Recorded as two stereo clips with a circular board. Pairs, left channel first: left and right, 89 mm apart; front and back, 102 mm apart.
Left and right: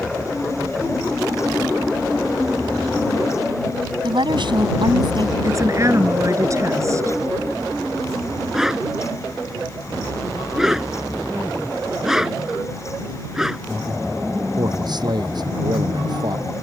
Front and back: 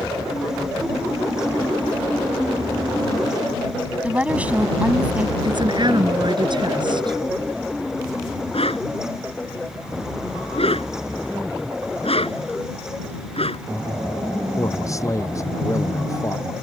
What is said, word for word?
The letters show almost like it's an animal or a test. Powerful slaves and women fought.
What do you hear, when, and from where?
4.0 s a woman speaking: 105° right
5.4 s a woman speaking: 140° right
8.5 s a whoosh: 5° right
14.6 s a man speaking: 60° right